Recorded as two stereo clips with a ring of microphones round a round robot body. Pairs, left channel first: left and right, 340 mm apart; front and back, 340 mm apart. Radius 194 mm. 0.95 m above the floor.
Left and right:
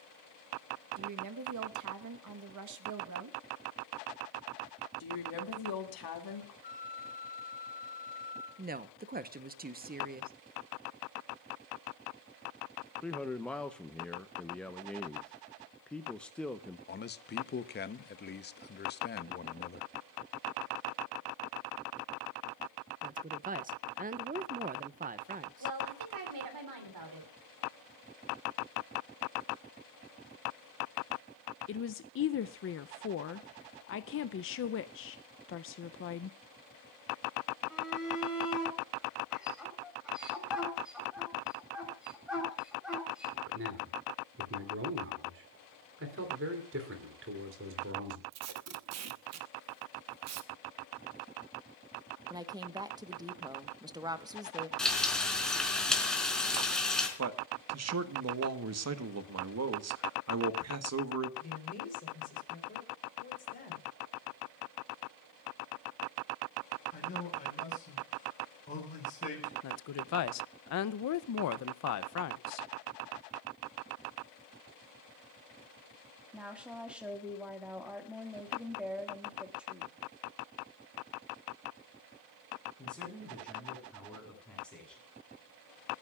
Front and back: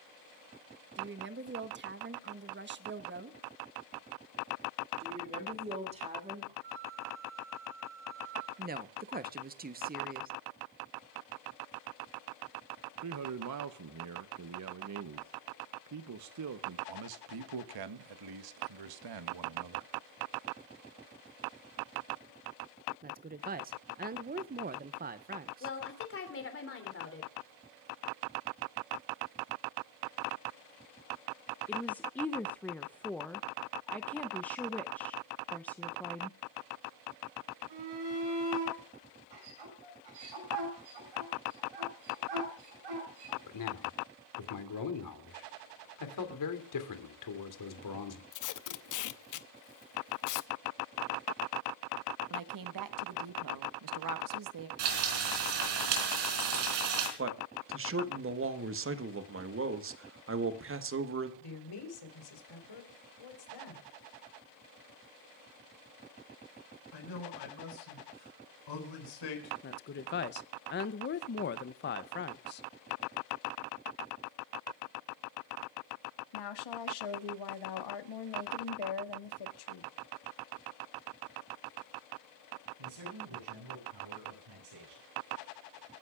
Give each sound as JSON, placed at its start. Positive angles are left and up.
{"t": 1.0, "sound": "a woman speaking", "azimuth_deg": -120, "distance_m": 1.3}
{"t": 5.0, "sound": "a woman speaking", "azimuth_deg": 105, "distance_m": 2.0}
{"t": 6.6, "sound": "a flute", "azimuth_deg": 160, "distance_m": 8.0}
{"t": 8.6, "sound": "a woman speaking", "azimuth_deg": -135, "distance_m": 0.8}
{"t": 13.0, "sound": "a man speaking", "azimuth_deg": 175, "distance_m": 0.9}
{"t": 16.9, "sound": "a man speaking", "azimuth_deg": 155, "distance_m": 0.9}
{"t": 23.0, "sound": "a woman speaking", "azimuth_deg": -135, "distance_m": 0.6}
{"t": 25.6, "sound": "a woman speaking", "azimuth_deg": -55, "distance_m": 3.5}
{"t": 31.7, "sound": "a woman speaking", "azimuth_deg": 80, "distance_m": 0.5}
{"t": 37.7, "sound": "a shout", "azimuth_deg": -175, "distance_m": 6.5}
{"t": 43.5, "sound": "a man speaking", "azimuth_deg": -30, "distance_m": 3.0}
{"t": 48.3, "sound": "tape being pulled", "azimuth_deg": -40, "distance_m": 0.9}
{"t": 52.3, "sound": "a woman speaking", "azimuth_deg": -170, "distance_m": 1.2}
{"t": 54.8, "sound": "frying", "azimuth_deg": 180, "distance_m": 4.0}
{"t": 57.2, "sound": "a man speaking", "azimuth_deg": -130, "distance_m": 1.3}
{"t": 61.4, "sound": "a woman speaking", "azimuth_deg": 20, "distance_m": 4.0}
{"t": 66.9, "sound": "a man speaking", "azimuth_deg": 20, "distance_m": 5.5}
{"t": 69.6, "sound": "a woman speaking", "azimuth_deg": 55, "distance_m": 0.6}
{"t": 76.3, "sound": "a woman speaking", "azimuth_deg": -5, "distance_m": 1.7}
{"t": 82.8, "sound": "a man speaking", "azimuth_deg": 180, "distance_m": 9.0}